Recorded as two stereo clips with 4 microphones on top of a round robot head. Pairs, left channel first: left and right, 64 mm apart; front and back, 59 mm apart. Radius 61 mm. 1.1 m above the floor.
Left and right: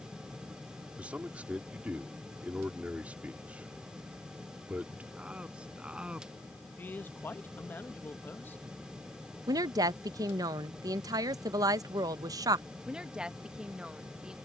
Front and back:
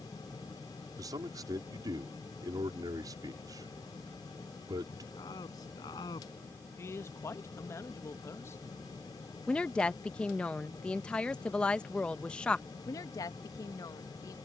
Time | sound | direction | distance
1.0 | a man speaking | 165° right | ?
5.1 | a man speaking | 15° right | ?
6.8 | a man speaking | 35° left | ?
9.5 | a woman speaking | 75° right | ?
12.9 | a woman speaking | 15° right | ?